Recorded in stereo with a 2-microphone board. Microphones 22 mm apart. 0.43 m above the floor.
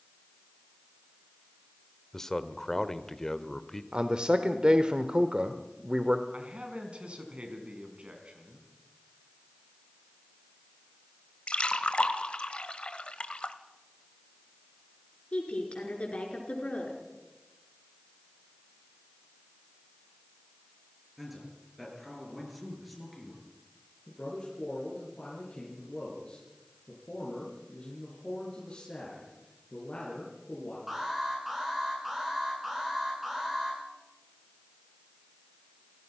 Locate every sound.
2.1 s a man speaking: 20° left (ahead or behind), 1.3 m
3.9 s a man speaking: 40° right (ahead or behind), 1.1 m
6.3 s a man speaking: 55° right (ahead or behind), 4.5 m
11.5 s a splash: 50° left (ahead or behind), 1.4 m
15.3 s a woman speaking: 60° left (ahead or behind), 5.5 m
21.2 s a man speaking: centre (ahead or behind), 8 m
24.1 s a man speaking: 45° left (ahead or behind), 6.5 m
30.9 s an alarm: 5° right (ahead or behind), 7.5 m